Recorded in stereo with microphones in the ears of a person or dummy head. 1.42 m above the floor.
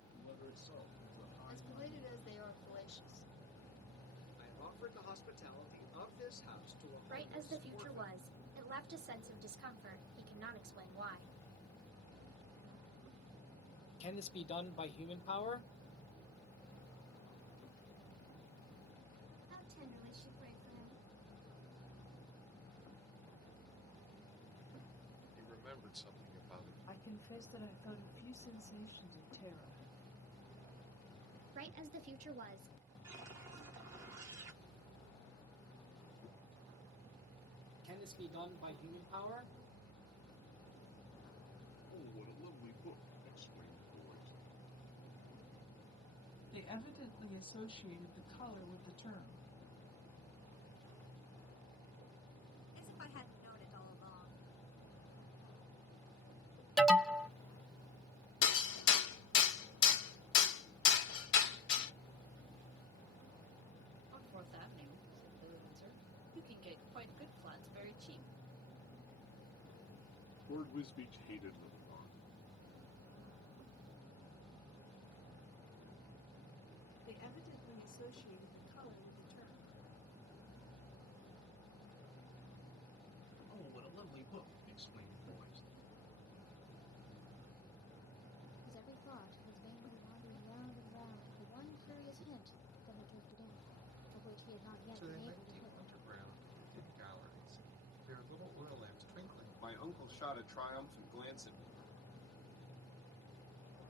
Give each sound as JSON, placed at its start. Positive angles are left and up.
{"t": 0.1, "sound": "a man speaking", "side_deg": 45, "distance_m": 1.1}
{"t": 1.5, "sound": "a woman speaking", "side_deg": 70, "distance_m": 1.0}
{"t": 4.4, "sound": "a man speaking", "side_deg": 55, "distance_m": 0.9}
{"t": 7.1, "sound": "a woman speaking", "side_deg": -60, "distance_m": 0.9}
{"t": 14.0, "sound": "a man speaking", "side_deg": 40, "distance_m": 0.7}
{"t": 19.5, "sound": "a woman speaking", "side_deg": -55, "distance_m": 1.3}
{"t": 25.4, "sound": "a man speaking", "side_deg": 0, "distance_m": 0.6}
{"t": 26.9, "sound": "a woman speaking", "side_deg": 20, "distance_m": 0.7}
{"t": 31.6, "sound": "a woman speaking", "side_deg": -45, "distance_m": 0.6}
{"t": 33.0, "sound": "a whoosh", "side_deg": -15, "distance_m": 0.8}
{"t": 37.8, "sound": "a man speaking", "side_deg": -35, "distance_m": 1.0}
{"t": 41.9, "sound": "a man speaking", "side_deg": 65, "distance_m": 0.8}
{"t": 46.5, "sound": "a woman speaking", "side_deg": 25, "distance_m": 1.4}
{"t": 52.8, "sound": "a woman speaking", "side_deg": 90, "distance_m": 0.8}
{"t": 56.8, "sound": "an alarm", "side_deg": -5, "distance_m": 0.6}
{"t": 58.4, "sound": "hammering", "side_deg": 80, "distance_m": 0.8}
{"t": 64.1, "sound": "a woman speaking", "side_deg": -45, "distance_m": 1.2}
{"t": 70.5, "sound": "a man speaking", "side_deg": 65, "distance_m": 0.7}
{"t": 77.1, "sound": "a woman speaking", "side_deg": 55, "distance_m": 0.8}
{"t": 83.5, "sound": "a man speaking", "side_deg": 35, "distance_m": 1.4}
{"t": 88.7, "sound": "a woman speaking", "side_deg": 25, "distance_m": 0.6}
{"t": 95.0, "sound": "a man speaking", "side_deg": -55, "distance_m": 1.3}
{"t": 99.6, "sound": "a man speaking", "side_deg": 25, "distance_m": 1.2}